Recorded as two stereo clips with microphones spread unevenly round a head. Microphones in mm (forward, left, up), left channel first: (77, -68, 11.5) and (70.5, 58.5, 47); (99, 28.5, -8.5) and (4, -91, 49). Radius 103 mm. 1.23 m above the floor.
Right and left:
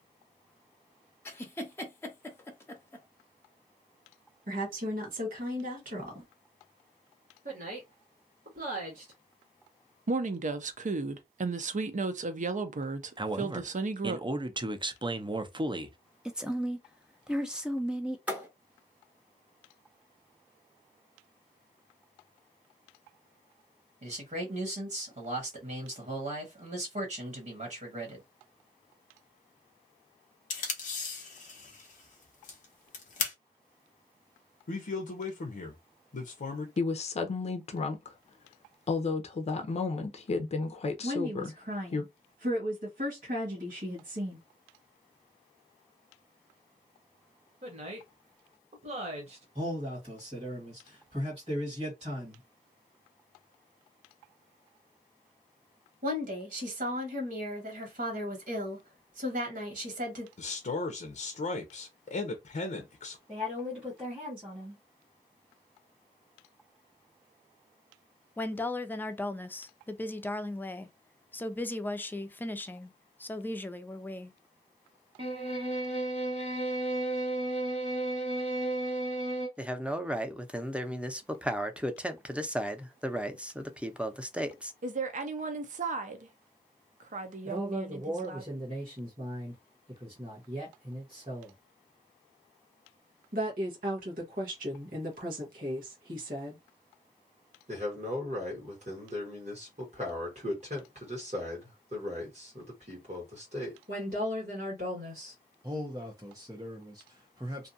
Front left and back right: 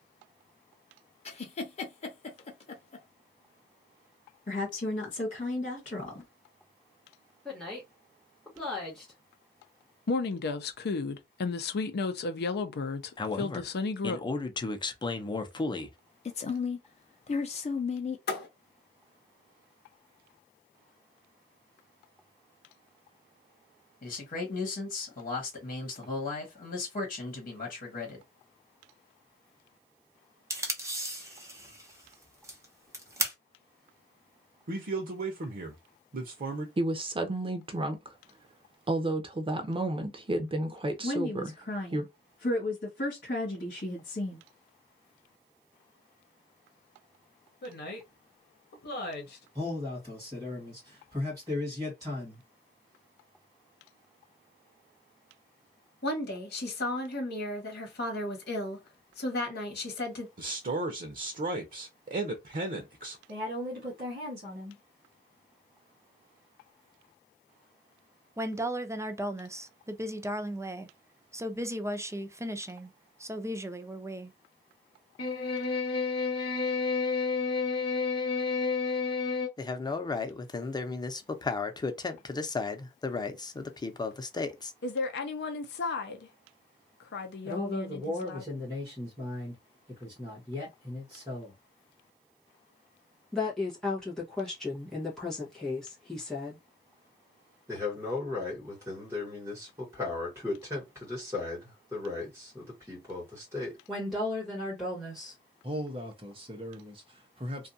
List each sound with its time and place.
1.2 s a giggle: 5° right, 0.8 m
4.5 s a woman speaking: 90° left, 1.6 m
7.5 s a woman speaking: 130° left, 1.3 m
10.1 s a woman speaking: 65° left, 0.6 m
13.2 s a man speaking: 35° left, 0.6 m
16.2 s a woman speaking: 5° left, 0.5 m
18.3 s a thud: 40° left, 1.0 m
24.0 s a man speaking: 70° left, 1.2 m
30.5 s tape being pulled: 105° right, 0.7 m
34.7 s a man speaking: 90° right, 0.6 m
36.8 s a woman speaking: 65° right, 0.5 m
41.0 s a woman speaking: 75° left, 1.3 m
47.6 s a woman speaking: 55° left, 0.9 m
49.5 s a man speaking: 155° left, 1.6 m
56.0 s a woman speaking: 85° left, 1.4 m
60.4 s a man speaking: 85° right, 0.6 m
63.3 s a woman speaking: 175° right, 1.2 m
68.4 s a woman speaking: 40° right, 0.5 m
75.2 s a violin: 100° left, 1.0 m
79.6 s a man speaking: 5° left, 0.7 m
84.8 s a woman speaking: 70° left, 0.6 m
87.5 s a man speaking: 160° left, 1.0 m
93.3 s a woman speaking: 130° left, 0.9 m
97.7 s a man speaking: 150° left, 1.4 m
103.9 s a woman speaking: 140° left, 1.4 m
105.6 s a man speaking: 165° left, 0.6 m